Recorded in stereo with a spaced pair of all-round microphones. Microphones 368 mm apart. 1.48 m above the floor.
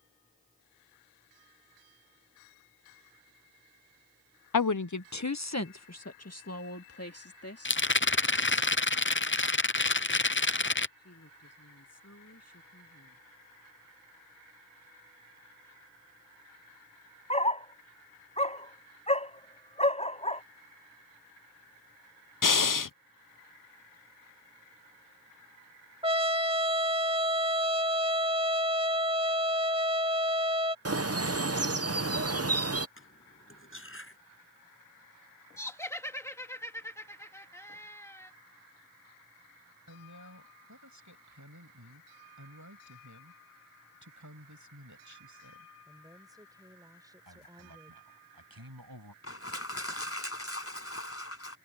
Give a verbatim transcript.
I wouldn't give two cents for such a slow old place as this. He looked his hand and slowly shook her head. Get Canon in and write to him to come this minute, she said. And then Sir Kay lashed at Sir Andred. I came over.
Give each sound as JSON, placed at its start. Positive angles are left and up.
{"t": 4.5, "sound": "a woman speaking", "side_deg": 65}
{"t": 7.7, "sound": "a rattle", "side_deg": 35}
{"t": 11.0, "sound": "a woman speaking", "side_deg": 45}
{"t": 17.3, "sound": "a dog barking", "side_deg": 20}
{"t": 22.4, "sound": "breathing", "side_deg": 65}
{"t": 26.0, "sound": "a trumpet", "side_deg": -15}
{"t": 30.9, "sound": "a bird", "side_deg": -45}
{"t": 33.0, "sound": "cutlery clinking", "side_deg": 35}
{"t": 35.6, "sound": "laughter", "side_deg": 10}
{"t": 39.9, "sound": "a woman speaking", "side_deg": -55}
{"t": 45.9, "sound": "a woman speaking", "side_deg": -10}
{"t": 47.3, "sound": "a man speaking", "side_deg": -90}
{"t": 49.2, "sound": "crushing", "side_deg": 40}